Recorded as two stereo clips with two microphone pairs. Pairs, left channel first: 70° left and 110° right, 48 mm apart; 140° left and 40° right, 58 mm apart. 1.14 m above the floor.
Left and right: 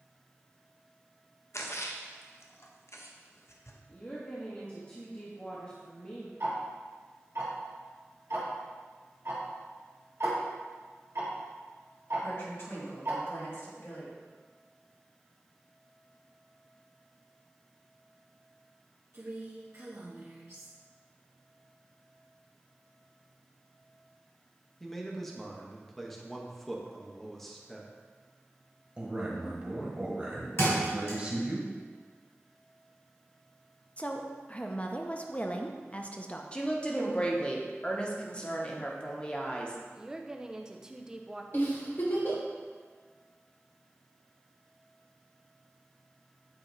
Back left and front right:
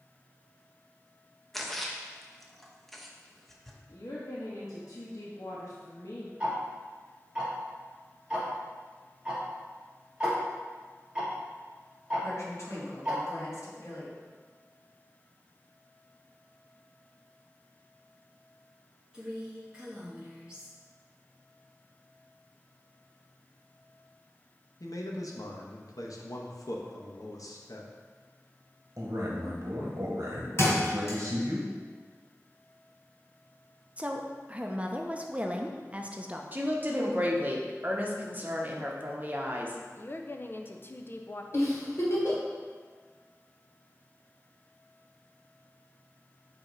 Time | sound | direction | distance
1.5 | a splash | 50° left | 0.7 m
3.9 | a woman speaking | 135° left | 1.0 m
6.4 | ticking | 110° right | 1.7 m
12.2 | a woman speaking | 105° left | 2 m
19.1 | a woman speaking | 115° right | 1.2 m
24.8 | a man speaking | 155° left | 0.9 m
29.0 | a man speaking | 50° right | 1.2 m
30.6 | a thud | 100° left | 2.5 m
34.0 | a woman speaking | 20° left | 0.6 m
36.5 | a woman speaking | 10° left | 0.9 m
39.9 | a woman speaking | straight behind | 0.5 m
41.5 | a giggle | 105° left | 1.8 m